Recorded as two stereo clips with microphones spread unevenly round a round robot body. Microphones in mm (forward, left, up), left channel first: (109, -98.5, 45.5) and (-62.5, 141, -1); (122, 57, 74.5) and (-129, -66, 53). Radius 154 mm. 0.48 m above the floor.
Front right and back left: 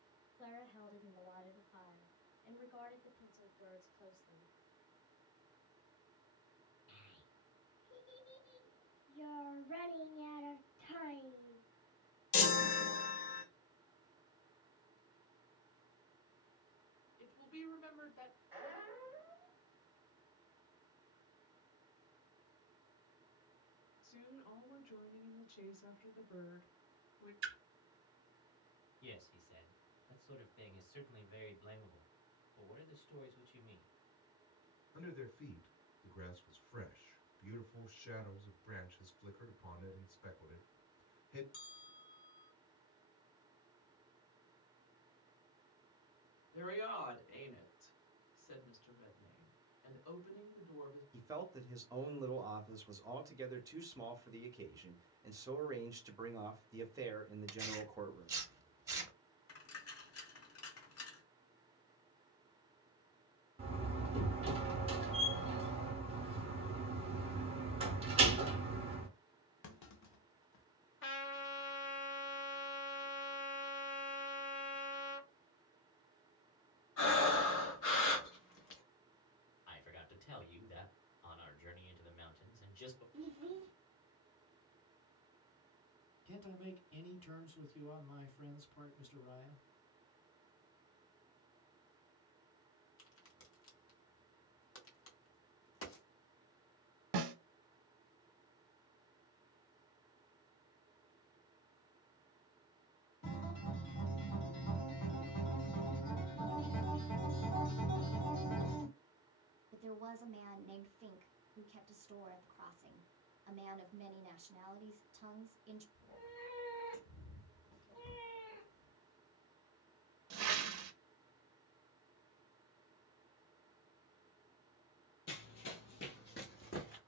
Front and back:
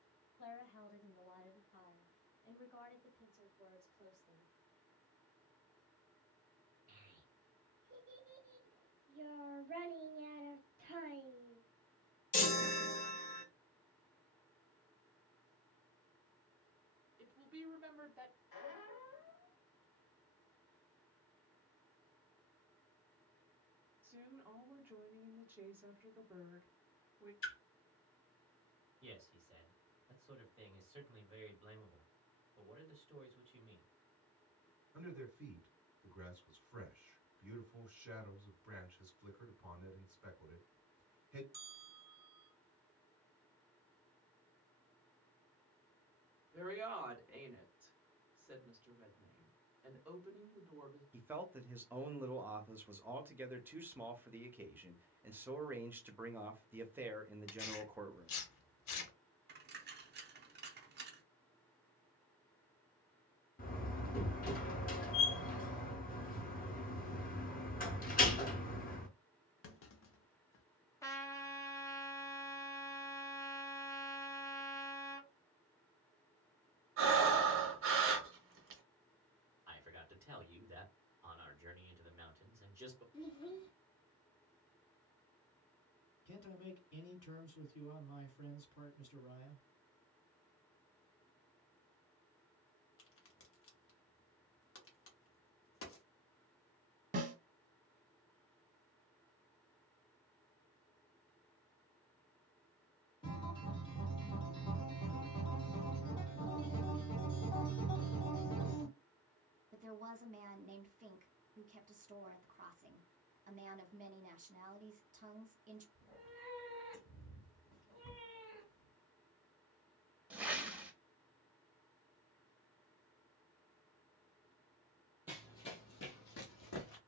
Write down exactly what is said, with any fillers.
Clara held it in the light of the fire and regarded the penciled words closely. You're running out of time. It will be remembered that... Soon all were joining in the chase after the bird, which... Yes, he said. That sort of thing is certainly very blamable. But what are the stories which you mean? Under their feet, the grass was fresh. Beautiful shadows of branches flickered upon it and speckled it. Hit... Very odd, ain't it? Said Mister Redmayne, and opening the door of his... He felt that his own little office was altogether too small for the occasion, and so arranged to bring off the affair in the general courtroom. To tell you that on our journey into the mountains and just before... Can't I make any terms with you on my friend's part, Mister Ryan? There was a man named Fink who kept a store at the crossing. A man of many nationalities, tongues, inch...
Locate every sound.
0.4 s a woman speaking: 25° left, 1.1 m; by 4.5 s 80° right, 1.8 m
6.9 s a child speaking: 100° right, 1.7 m
12.3 s a chime: 35° right, 0.7 m
17.2 s a woman speaking: 75° right, 1.1 m
18.5 s a squeak: 40° left, 1.0 m
24.0 s a woman speaking: 75° right, 1.0 m
27.4 s a splash: 70° left, 0.9 m
29.0 s a man speaking: 80° right, 1.9 m
34.9 s a man speaking: 70° right, 2.5 m
41.5 s a bell: 80° right, 1.4 m
46.5 s a woman speaking: 70° right, 1.5 m
51.1 s a man speaking: 145° left, 0.7 m
57.5 s tearing paper: 45° left, 0.8 m
59.5 s a dropped coin: 105° right, 0.7 m
63.6 s a door slam: 75° left, 0.9 m
69.6 s a clunk: 20° right, 0.6 m
71.0 s a trumpet: 50° right, 0.8 m
77.0 s breathing: 110° right, 0.9 m
79.7 s a man speaking: 80° right, 1.7 m
83.1 s a child speaking: 95° left, 0.5 m
86.2 s a man speaking: 20° left, 1.9 m
93.0 s a crack: 10° right, 1.0 m
97.1 s a snare drum: 140° left, 0.6 m
103.2 s a guitar: 45° right, 1.7 m
109.7 s a woman speaking: 165° left, 0.9 m
116.0 s a cat meowing: 65° right, 1.7 m
120.3 s a whoosh: 125° left, 0.6 m
125.3 s running footsteps: 70° right, 0.6 m; by 127.0 s straight ahead, 1.3 m